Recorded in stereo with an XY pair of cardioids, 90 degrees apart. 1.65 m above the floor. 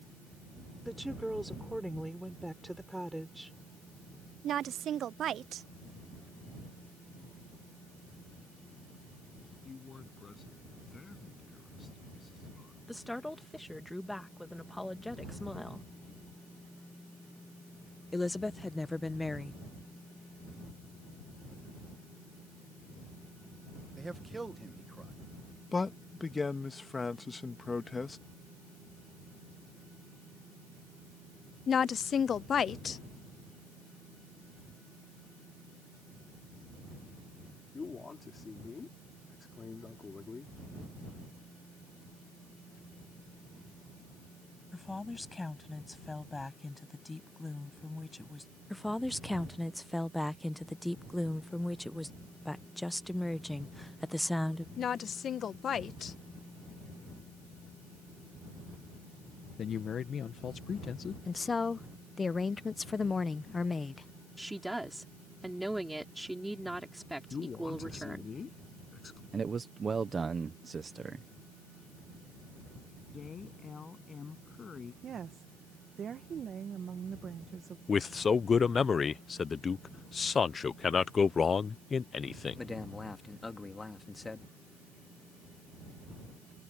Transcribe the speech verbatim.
The two girls accordingly went back to the cottage. Not a single bite. You weren't present then, dearest Missus Vaughn. The startled Fisher drew back with an apologetic smile. Elizabeth had never been married. They have killed him, he cried. But, began Miss Frances in protest. Not a single bite. You want to see me? Exclaimed Uncle Wiggily. Her father's countenance fell back into the deep gloom from which it was. Her father's countenance fell back into the deep gloom from which it was back just emerging at the sound of. Not a single bite. Then you married me on false pretenses. And so, the arrangements for the morning are made. She does, and knowing it, she need not expect you equal return. And it was well done, sister. J L M Curry. Yes, there he lay among the branches of. With so good a memory, said the Duke, Sancho cannot go wrong in anything. Madame laughed an ugly laugh and said,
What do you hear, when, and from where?
0.8 s a woman speaking: 5° right
4.4 s a woman speaking: 70° right
9.6 s a man speaking: 40° left
12.9 s a woman speaking: 10° left
18.1 s a woman speaking: 20° left
24.0 s a man speaking: 20° right
25.7 s a man speaking: 35° left
31.7 s a woman speaking: 60° left
37.7 s a man speaking: 35° left
44.7 s a woman speaking: 25° left
48.7 s a woman speaking: 10° left
54.8 s a woman speaking: 60° left
59.6 s a man speaking: 60° left
61.2 s a woman speaking: 35° left
64.4 s a woman speaking: 5° right
67.3 s a man speaking: 45° left
69.3 s a man speaking: 40° right
73.1 s a woman speaking: 45° left
75.0 s a woman speaking: 55° right
77.9 s a man speaking: 45° left
82.6 s a man speaking: 30° left